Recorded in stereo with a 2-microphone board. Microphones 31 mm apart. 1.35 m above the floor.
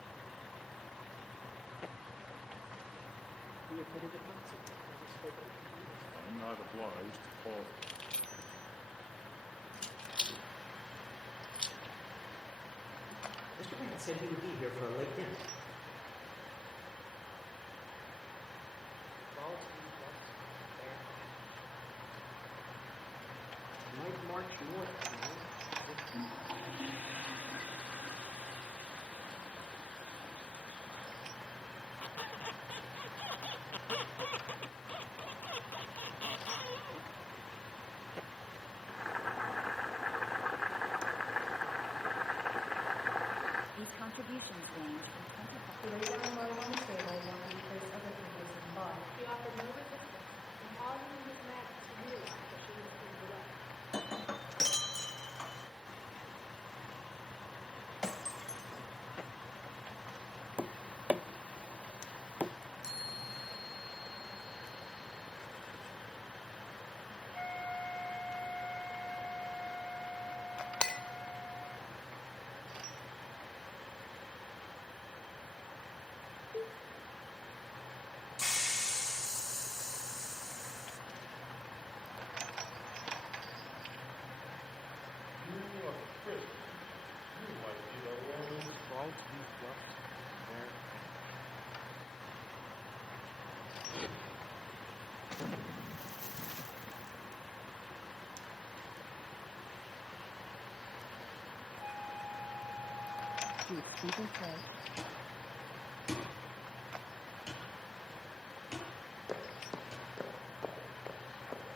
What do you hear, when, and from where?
3.7 s a man speaking: 15° right (ahead or behind), 3 m; by 6.0 s 20° right (ahead or behind), 6 m
6.1 s a man speaking: 10° left (ahead or behind), 1.9 m
7.8 s keys jangling: 35° left (ahead or behind), 0.6 m
13.6 s a man speaking: centre (ahead or behind), 4.5 m
19.4 s a man speaking: 40° right (ahead or behind), 5 m
23.9 s a man speaking: 50° left (ahead or behind), 4 m
26.1 s a toilet flushing: 55° right (ahead or behind), 6.5 m
32.0 s a squeak: 60° left (ahead or behind), 1.2 m
38.9 s boiling: 5° right (ahead or behind), 1.4 m
43.8 s a woman speaking: 55° right (ahead or behind), 1.8 m
45.8 s a woman speaking: 30° right (ahead or behind), 8 m
49.1 s a woman speaking: 50° left (ahead or behind), 5 m
53.9 s breaking glass: 20° left (ahead or behind), 0.9 m
60.6 s tapping: 45° right (ahead or behind), 0.6 m
62.8 s a chime: 25° right (ahead or behind), 8.5 m
67.3 s a flute: 50° left (ahead or behind), 1.2 m
70.8 s breaking glass: 35° left (ahead or behind), 1.3 m
76.5 s a cowbell: 75° left (ahead or behind), 1.2 m
78.4 s a hiss: 20° right (ahead or behind), 3 m
85.3 s a man speaking: 55° right (ahead or behind), 6.5 m
88.9 s a man speaking: 55° left (ahead or behind), 1.3 m
93.8 s a whoosh: 45° left (ahead or behind), 1.6 m
95.2 s an explosion: 25° right (ahead or behind), 1.0 m
101.8 s a flute: 70° right (ahead or behind), 3.5 m
103.7 s a woman speaking: 55° left (ahead or behind), 0.6 m
105.0 s an alarm clock: 15° right (ahead or behind), 10 m
109.3 s footsteps: 20° left (ahead or behind), 3.5 m; by 111.6 s 35° left (ahead or behind), 5.5 m